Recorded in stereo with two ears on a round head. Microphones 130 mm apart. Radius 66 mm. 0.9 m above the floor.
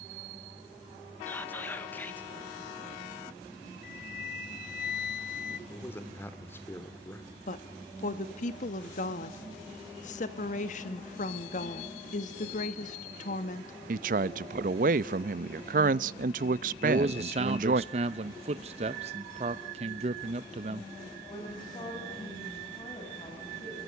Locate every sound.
1.3 s whispering: 15° left (ahead or behind), 0.7 m
3.8 s a flute: 70° left (ahead or behind), 0.9 m
5.7 s a man speaking: 15° left (ahead or behind), 3 m
7.5 s a woman speaking: 55° left (ahead or behind), 1.6 m
13.9 s a man speaking: 55° right (ahead or behind), 0.6 m
16.8 s a man speaking: 45° right (ahead or behind), 0.7 m
21.3 s a woman speaking: 35° left (ahead or behind), 7 m